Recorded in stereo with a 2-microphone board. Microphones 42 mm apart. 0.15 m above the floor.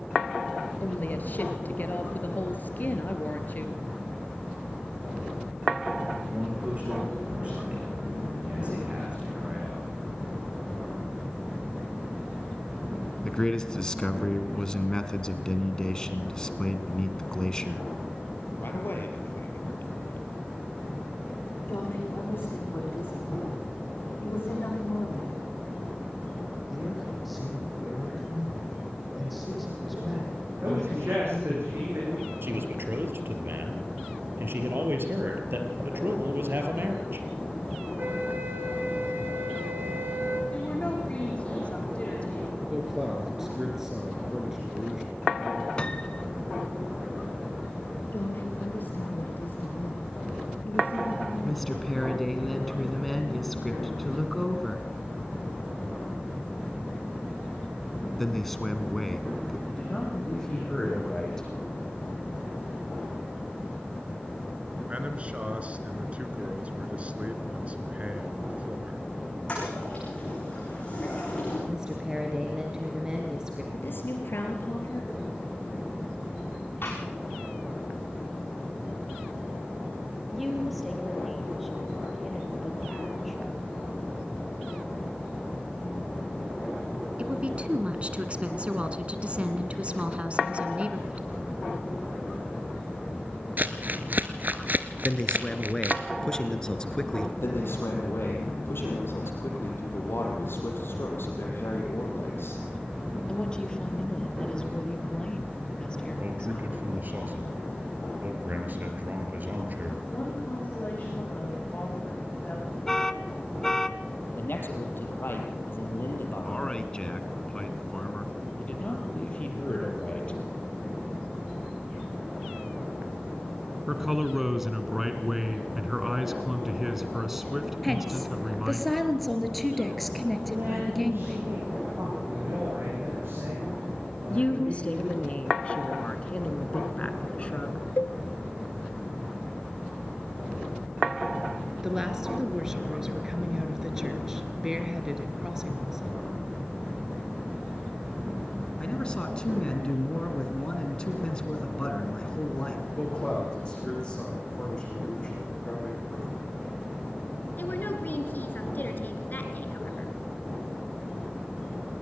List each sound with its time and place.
0.8 s a woman speaking: 45° left (ahead or behind), 2 m
6.3 s a man speaking: 30° right (ahead or behind), 9 m
13.2 s a man speaking: 20° left (ahead or behind), 1.2 m
18.6 s a man speaking: 60° left (ahead or behind), 3.5 m
21.7 s a woman speaking: 60° left (ahead or behind), 9.5 m
26.7 s a man speaking: centre (ahead or behind), 5 m
30.6 s a man speaking: 80° right, 9.5 m
32.4 s a man speaking: 65° right (ahead or behind), 3 m
38.0 s a flute: 55° right (ahead or behind), 2.5 m
40.5 s a woman speaking: 30° left (ahead or behind), 7.5 m
42.7 s a man speaking: 10° right (ahead or behind), 2 m
45.8 s a piano: 25° left (ahead or behind), 0.6 m
48.1 s a woman speaking: 55° left (ahead or behind), 2.5 m
51.5 s a woman speaking: 5° left (ahead or behind), 1.2 m
58.2 s a man speaking: 5° left (ahead or behind), 1.1 m
59.7 s a man speaking: 15° left (ahead or behind), 7 m
64.9 s a man speaking: 35° right (ahead or behind), 1.9 m
69.5 s a toilet flushing: 30° left (ahead or behind), 9 m
71.7 s a woman speaking: 15° right (ahead or behind), 1.9 m
73.7 s a woman speaking: 60° left (ahead or behind), 3 m
76.8 s a gunshot: 60° left (ahead or behind), 6 m
80.3 s a woman speaking: centre (ahead or behind), 4.5 m
87.2 s a woman speaking: 30° right (ahead or behind), 1.5 m
93.6 s crumpling: 50° right (ahead or behind), 1.1 m
95.0 s a man speaking: 15° left (ahead or behind), 1.7 m
97.4 s a man speaking: 70° left (ahead or behind), 5 m
103.3 s a woman speaking: 20° left (ahead or behind), 3 m
106.2 s a man speaking: 45° right (ahead or behind), 3 m
110.1 s a woman speaking: 35° left (ahead or behind), 6 m
112.9 s an alarm: 10° left (ahead or behind), 0.8 m
114.4 s a man speaking: 60° left (ahead or behind), 3.5 m
116.4 s a man speaking: 20° left (ahead or behind), 1.3 m
118.6 s a man speaking: 30° left (ahead or behind), 4 m
123.9 s a man speaking: 5° right (ahead or behind), 1.5 m
127.8 s a woman speaking: centre (ahead or behind), 2 m
130.5 s a woman speaking: 60° right (ahead or behind), 4.5 m
132.2 s a man speaking: 70° right (ahead or behind), 6.5 m
134.3 s a woman speaking: 30° left (ahead or behind), 1.3 m
138.0 s a cowbell: 55° left (ahead or behind), 0.6 m
141.8 s a woman speaking: 15° right (ahead or behind), 1.8 m
148.8 s a man speaking: 25° left (ahead or behind), 1.7 m
153.0 s a man speaking: 25° left (ahead or behind), 7 m
157.6 s a woman speaking: 50° left (ahead or behind), 2.5 m